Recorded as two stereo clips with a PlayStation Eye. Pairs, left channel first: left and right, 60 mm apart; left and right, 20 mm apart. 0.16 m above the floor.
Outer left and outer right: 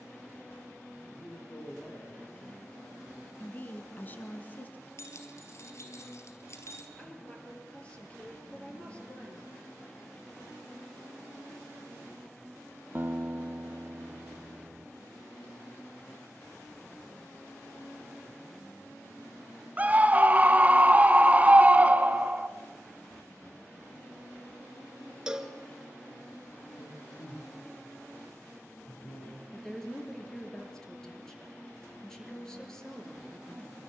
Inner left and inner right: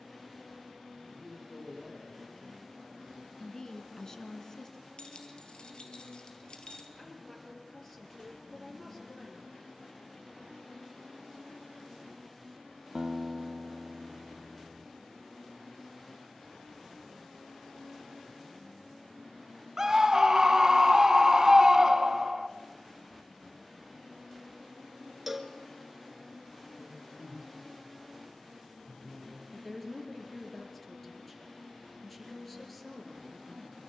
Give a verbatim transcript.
Indeed, I shall insist. I'm not really accustomed to it, but I must learn. But there is nobody hereabouts to attach her, and she goes so seldom.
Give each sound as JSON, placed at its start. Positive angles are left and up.
{"t": 1.1, "sound": "a man speaking", "side_deg": 55, "distance_m": 6.5}
{"t": 3.4, "sound": "a woman speaking", "side_deg": 30, "distance_m": 1.7}
{"t": 5.0, "sound": "keys jangling", "side_deg": 50, "distance_m": 1.9}
{"t": 7.0, "sound": "a woman speaking", "side_deg": 20, "distance_m": 3.5}
{"t": 12.9, "sound": "a guitar", "side_deg": -35, "distance_m": 0.8}
{"t": 19.8, "sound": "a scream", "side_deg": -25, "distance_m": 1.2}
{"t": 25.3, "sound": "a cowbell", "side_deg": -10, "distance_m": 1.3}
{"t": 26.8, "sound": "a man speaking", "side_deg": 70, "distance_m": 6.0}
{"t": 29.5, "sound": "a woman speaking", "side_deg": 10, "distance_m": 3.5}